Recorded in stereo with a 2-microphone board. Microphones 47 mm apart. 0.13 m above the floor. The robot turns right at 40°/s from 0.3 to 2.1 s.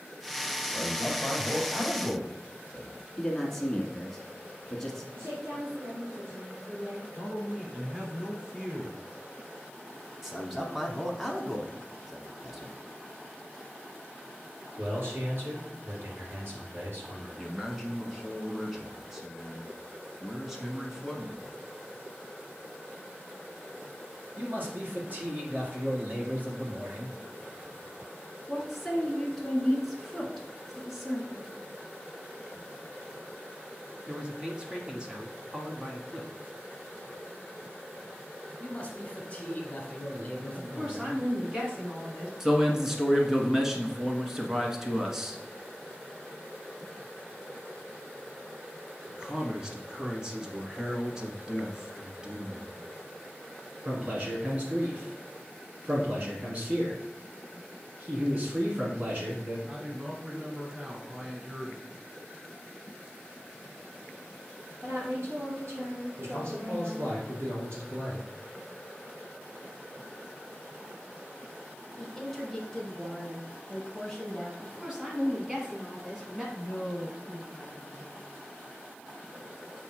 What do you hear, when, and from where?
0.6 s a man speaking: 150° left, 2.5 m; by 3.0 s 155° right, 2.5 m
3.2 s a man speaking: 10° left (ahead or behind), 1.3 m
5.1 s a woman speaking: 40° right (ahead or behind), 2.5 m
7.2 s a man speaking: 20° right (ahead or behind), 1.9 m
10.2 s a man speaking: 5° right (ahead or behind), 1.1 m
14.8 s a man speaking: 55° right (ahead or behind), 3 m
17.4 s a man speaking: 5° right (ahead or behind), 1.2 m
24.4 s a man speaking: 40° right (ahead or behind), 2 m
28.5 s a woman speaking: centre (ahead or behind), 1.7 m
34.1 s a man speaking: 20° right (ahead or behind), 1.1 m
38.6 s a man speaking: 30° left (ahead or behind), 1.9 m
40.5 s a woman speaking: 15° right (ahead or behind), 1.7 m
42.4 s a man speaking: 10° right (ahead or behind), 1.2 m
49.1 s a man speaking: 15° right (ahead or behind), 1.4 m
53.9 s a man speaking: 30° right (ahead or behind), 1.7 m
59.6 s a man speaking: 15° right (ahead or behind), 1.9 m
64.8 s a woman speaking: 60° right (ahead or behind), 3 m
66.2 s a man speaking: 60° right (ahead or behind), 3 m
72.0 s a woman speaking: 5° left (ahead or behind), 1.7 m
74.6 s a woman speaking: 15° right (ahead or behind), 3 m
76.5 s a woman speaking: 30° left (ahead or behind), 1.3 m